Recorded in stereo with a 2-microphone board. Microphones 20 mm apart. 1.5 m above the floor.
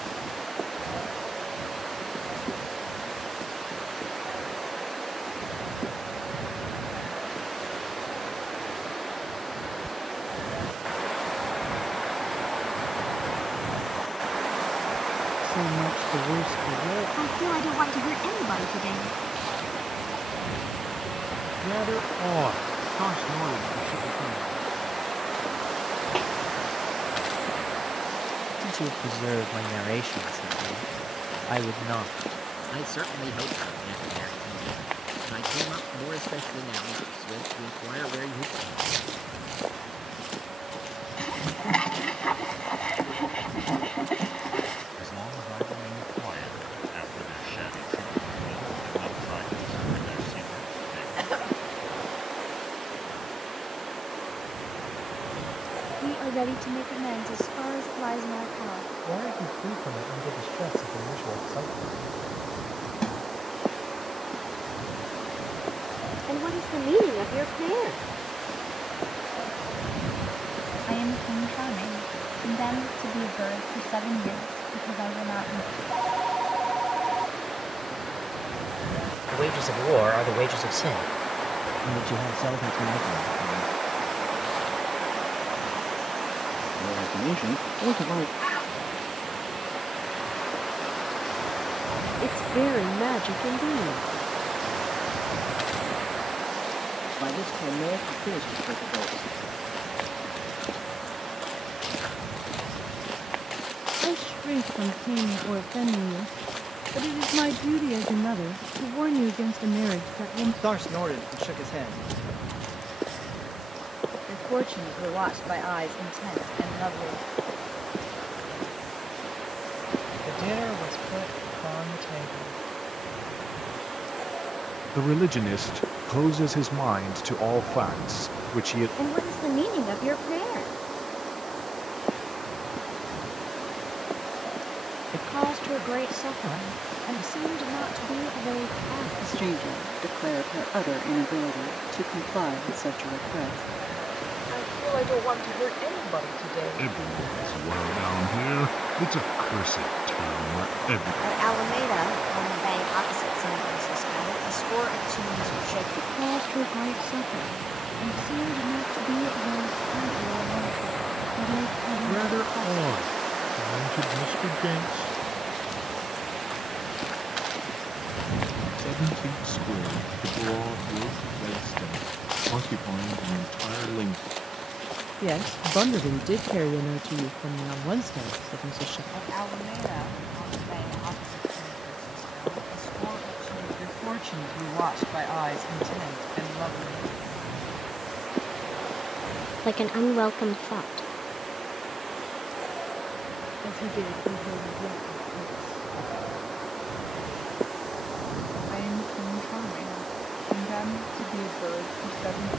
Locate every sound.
9.8 s a whoosh: 25° left (ahead or behind)
15.4 s a woman speaking: 85° right
17.2 s a woman speaking: 55° left (ahead or behind)
21.6 s a man speaking: 60° right (ahead or behind)
23.0 s a man speaking: 90° right
26.1 s a snare drum: 15° left (ahead or behind)
28.6 s a man speaking: 10° left (ahead or behind)
32.7 s a man speaking: 40° left (ahead or behind)
41.2 s dishes clattering: 50° left (ahead or behind)
45.0 s a man speaking: 10° left (ahead or behind)
51.2 s a cough: 50° right (ahead or behind)
56.0 s a woman speaking: 30° left (ahead or behind)
59.0 s a man speaking: 40° right (ahead or behind)
63.0 s a snare drum: 35° left (ahead or behind)
66.3 s a woman speaking: 35° right (ahead or behind)
70.9 s a woman speaking: 85° left
75.7 s a phone ringing: centre (ahead or behind)
79.3 s a man speaking: 5° right (ahead or behind)
81.8 s a man speaking: 60° left (ahead or behind)
86.8 s a man speaking: 70° left (ahead or behind)
88.4 s a bird: 75° left (ahead or behind)
92.2 s a woman speaking: 80° left
97.2 s a man speaking: 60° left (ahead or behind)
104.0 s a woman speaking: 55° right (ahead or behind)
110.6 s a man speaking: 20° right (ahead or behind)
114.3 s a woman speaking: 75° right (ahead or behind)
120.2 s a woman speaking: 60° right (ahead or behind)
125.0 s a man speaking: centre (ahead or behind)
129.0 s a woman speaking: 65° left (ahead or behind)
135.1 s a woman speaking: 45° right (ahead or behind)
139.2 s a woman speaking: 5° left (ahead or behind)
144.5 s a woman speaking: 90° left
146.8 s a man speaking: 80° left
151.2 s a woman speaking: 30° left (ahead or behind)
156.0 s a woman speaking: 80° right
162.1 s a man speaking: 75° right (ahead or behind)
168.8 s a man speaking: 60° left (ahead or behind)
175.2 s a woman speaking: 20° right (ahead or behind)
179.1 s a woman speaking: 45° left (ahead or behind)
183.8 s a woman speaking: 30° right (ahead or behind)
189.7 s a woman speaking: 60° left (ahead or behind)
193.6 s a woman speaking: 75° right (ahead or behind)
198.7 s a woman speaking: 65° left (ahead or behind)